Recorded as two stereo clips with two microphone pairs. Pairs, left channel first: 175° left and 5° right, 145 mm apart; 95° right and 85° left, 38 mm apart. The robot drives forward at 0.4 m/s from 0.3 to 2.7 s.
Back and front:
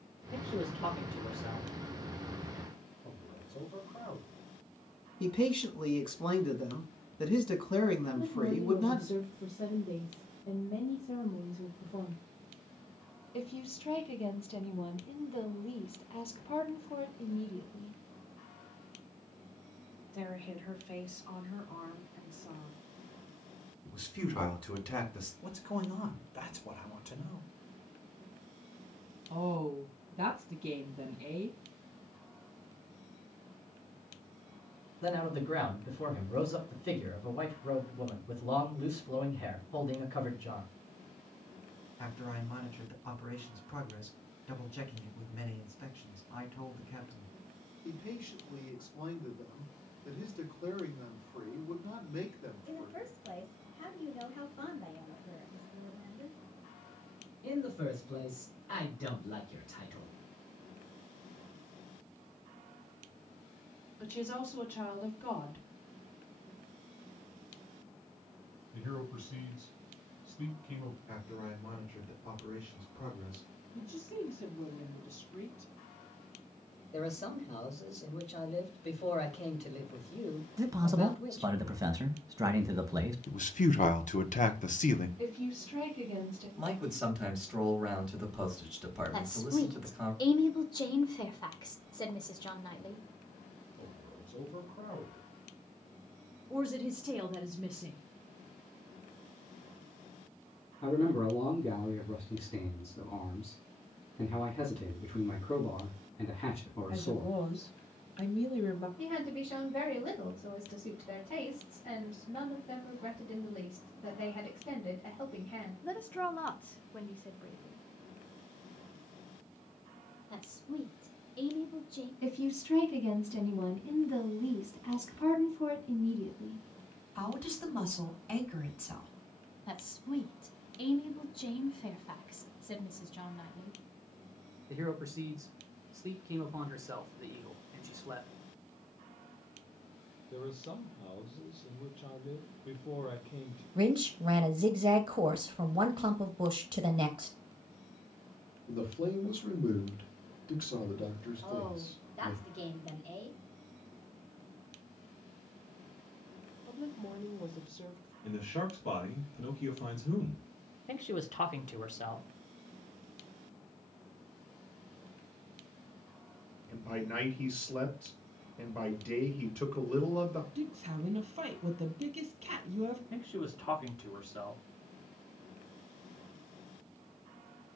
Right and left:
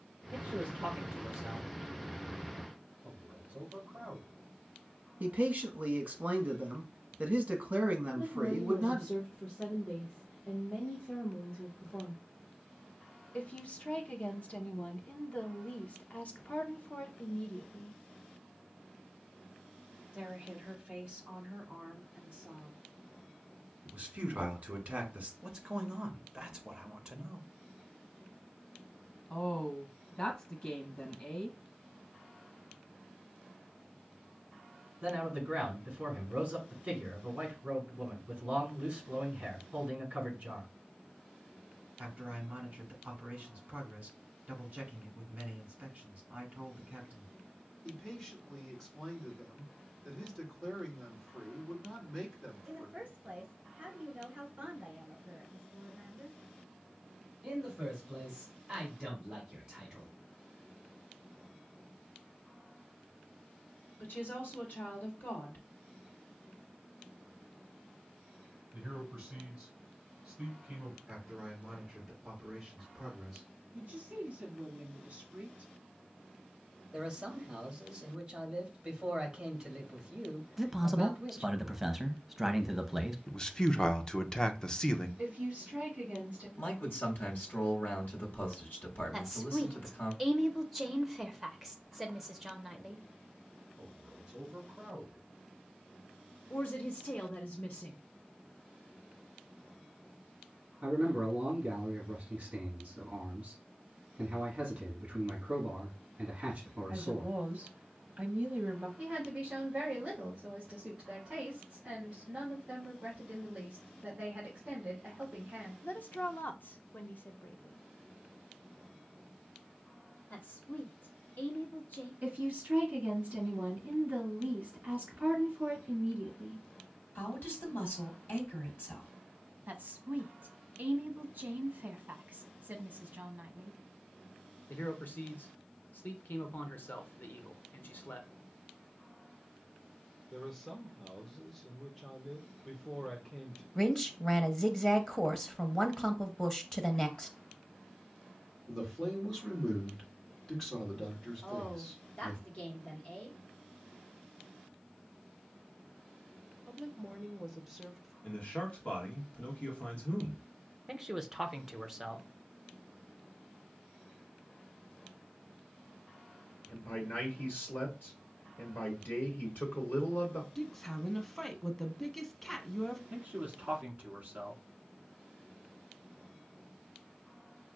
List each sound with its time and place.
0.3 s a man speaking: 135° left, 3 m; by 1.7 s 140° left, 3.5 m
3.0 s a man speaking: 130° left, 3 m
5.2 s a man speaking: 125° left, 1.1 m
8.1 s a woman speaking: 160° right, 1.0 m
13.3 s a woman speaking: 140° right, 0.7 m
20.1 s a woman speaking: 145° left, 2 m
23.9 s a man speaking: 130° left, 1.5 m
25.4 s a man speaking: 150° left, 1.0 m
29.3 s a woman speaking: 35° right, 1.0 m
35.0 s a man speaking: 140° left, 3 m
42.0 s a man speaking: 135° left, 2 m
47.8 s a man speaking: straight behind, 1.5 m
52.6 s a woman speaking: 135° left, 3.5 m
57.4 s a man speaking: 155° left, 2.5 m
64.0 s a woman speaking: 110° right, 1.3 m
68.7 s a man speaking: 150° left, 3.5 m
71.1 s a man speaking: straight behind, 1.8 m
73.7 s a woman speaking: 135° left, 2 m
76.9 s a man speaking: 145° left, 1.2 m
80.6 s a man speaking: 20° left, 0.6 m
83.3 s a man speaking: 165° right, 0.5 m
85.2 s a woman speaking: 145° left, 3 m
86.6 s a man speaking: 90° right, 1.2 m
89.1 s a woman speaking: 165° left, 0.8 m
93.8 s a man speaking: 150° left, 2.5 m
96.5 s a woman speaking: 85° right, 0.7 m
100.8 s a man speaking: 130° left, 1.5 m
106.9 s a woman speaking: 130° left, 1.0 m
109.0 s a woman speaking: 145° left, 3 m
115.8 s a woman speaking: 105° right, 0.5 m
120.3 s a woman speaking: 130° right, 1.2 m
122.2 s a woman speaking: 135° left, 2 m
127.2 s a woman speaking: 105° right, 1.7 m
129.7 s a woman speaking: 120° left, 0.9 m
134.7 s a man speaking: 70° right, 0.7 m
140.3 s a man speaking: straight behind, 0.7 m
143.8 s a woman speaking: 25° right, 0.6 m
148.7 s a man speaking: straight behind, 1.5 m
151.4 s a woman speaking: 150° right, 1.4 m
156.7 s a woman speaking: 160° left, 0.9 m
158.2 s a man speaking: 150° right, 1.1 m
160.9 s a man speaking: 160° left, 0.6 m
166.7 s a man speaking: 100° right, 1.3 m
170.6 s a woman speaking: 10° right, 0.7 m
173.1 s a man speaking: 135° left, 2 m